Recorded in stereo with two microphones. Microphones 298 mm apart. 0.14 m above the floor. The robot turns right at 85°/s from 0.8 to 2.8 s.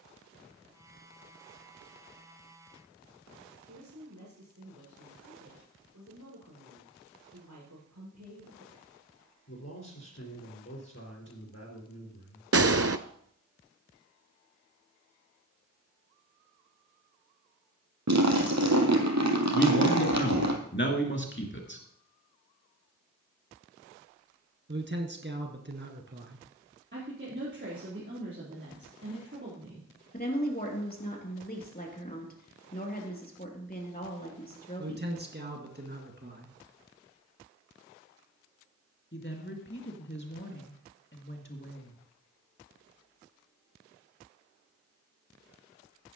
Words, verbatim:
Personally less distinguished in cricket was Lohan Mora, the wife of Pompey Humperdinck. The loss sustained on both sides of the Battle of Newbury. We won the power. Now we must keep it. The lieutenant scowled but did not reply. I could get no trace of the owners of the nest, and it troubled me. But Emily Wharton was not in the least like her aunt, nor had Missus Wharton been at all like Missus Roby. The lieutenant scowled but did not reply. He then repeated his warning and went away.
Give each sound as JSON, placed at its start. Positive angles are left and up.
{"t": 3.5, "sound": "a woman speaking", "side_deg": -70, "distance_m": 7.5}
{"t": 9.5, "sound": "a man speaking", "side_deg": 55, "distance_m": 3.5}
{"t": 12.5, "sound": "a gunshot", "side_deg": -50, "distance_m": 0.6}
{"t": 18.1, "sound": "a splash", "side_deg": -65, "distance_m": 1.6}
{"t": 19.5, "sound": "a man speaking", "side_deg": 40, "distance_m": 2.5}
{"t": 24.7, "sound": "a man speaking", "side_deg": -40, "distance_m": 1.6}
{"t": 26.9, "sound": "a woman speaking", "side_deg": -40, "distance_m": 4.0}
{"t": 30.1, "sound": "a woman speaking", "side_deg": 30, "distance_m": 3.0}
{"t": 34.8, "sound": "a man speaking", "side_deg": -35, "distance_m": 1.9}
{"t": 39.1, "sound": "a woman speaking", "side_deg": 40, "distance_m": 2.0}